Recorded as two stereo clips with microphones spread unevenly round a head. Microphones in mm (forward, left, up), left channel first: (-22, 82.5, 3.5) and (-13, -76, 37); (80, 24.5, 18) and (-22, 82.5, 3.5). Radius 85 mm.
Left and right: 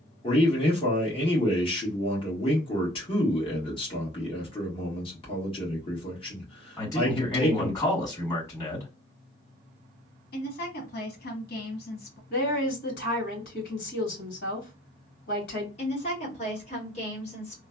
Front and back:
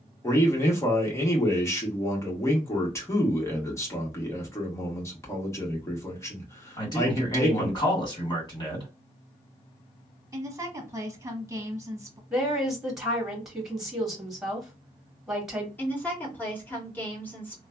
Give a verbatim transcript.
"Or even if I anyway should want a wink or two," added Sloppy, after a moment's apologetic reflection, "I didn't I hear anyone a... call us," remarked Ned. In the second place come games and sports. There is the tyrant who conceals himself, like Tig. In the second place come games and sports.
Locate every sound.
0.2 s a man speaking: 40° left, 1.7 m
6.8 s a man speaking: 25° left, 2 m
10.3 s a woman speaking: 85° left, 1.4 m
12.3 s a woman speaking: 65° left, 1.9 m
15.8 s a woman speaking: 45° left, 1.9 m